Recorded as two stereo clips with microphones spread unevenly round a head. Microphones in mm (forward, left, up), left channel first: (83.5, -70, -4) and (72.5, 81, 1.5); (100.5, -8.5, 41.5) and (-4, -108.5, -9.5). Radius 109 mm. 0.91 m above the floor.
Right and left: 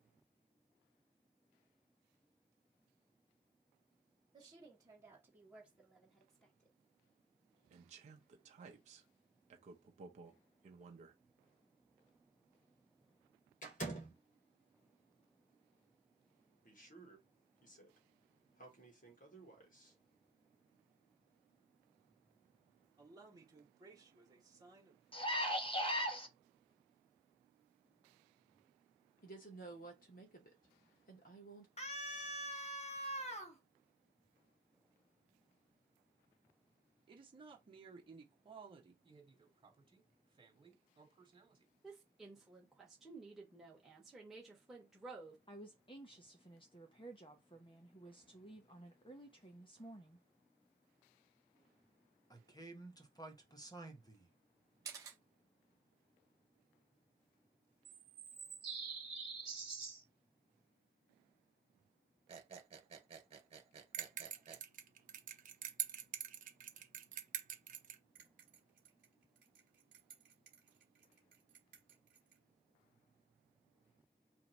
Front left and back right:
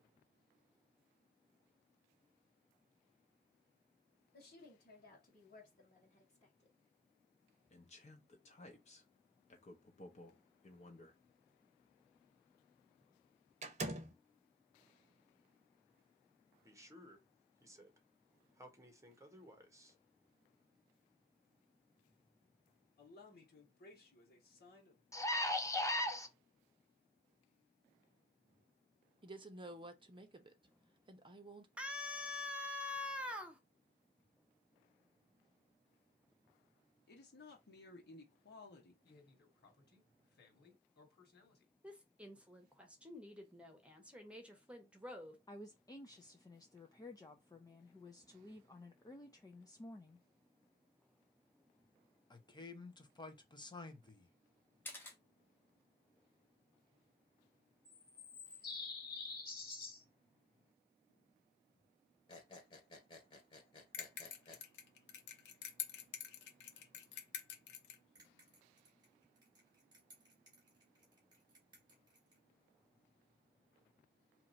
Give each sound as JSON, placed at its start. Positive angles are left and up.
{"t": 4.3, "sound": "a woman speaking", "azimuth_deg": 45, "distance_m": 1.7}
{"t": 7.7, "sound": "a man speaking", "azimuth_deg": 100, "distance_m": 0.6}
{"t": 13.6, "sound": "a door slam", "azimuth_deg": -130, "distance_m": 0.8}
{"t": 16.6, "sound": "a man speaking", "azimuth_deg": -90, "distance_m": 1.3}
{"t": 23.0, "sound": "a man speaking", "azimuth_deg": 30, "distance_m": 1.7}
{"t": 25.1, "sound": "a scream", "azimuth_deg": -30, "distance_m": 1.2}
{"t": 29.2, "sound": "a woman speaking", "azimuth_deg": -105, "distance_m": 0.9}
{"t": 31.8, "sound": "a scream", "azimuth_deg": -80, "distance_m": 1.0}
{"t": 37.1, "sound": "a woman speaking", "azimuth_deg": 40, "distance_m": 1.1}
{"t": 39.0, "sound": "a man speaking", "azimuth_deg": 40, "distance_m": 1.9}
{"t": 41.8, "sound": "a woman speaking", "azimuth_deg": -175, "distance_m": 0.9}
{"t": 45.5, "sound": "a woman speaking", "azimuth_deg": -30, "distance_m": 0.7}
{"t": 52.3, "sound": "a man speaking", "azimuth_deg": -25, "distance_m": 1.1}
{"t": 54.9, "sound": "a camera shutter", "azimuth_deg": 145, "distance_m": 0.8}
{"t": 57.9, "sound": "a bird", "azimuth_deg": 40, "distance_m": 1.9}
{"t": 62.3, "sound": "a squeak", "azimuth_deg": 65, "distance_m": 1.3}
{"t": 63.9, "sound": "a bell", "azimuth_deg": 60, "distance_m": 0.8}
{"t": 68.2, "sound": "a bell", "azimuth_deg": 150, "distance_m": 0.7}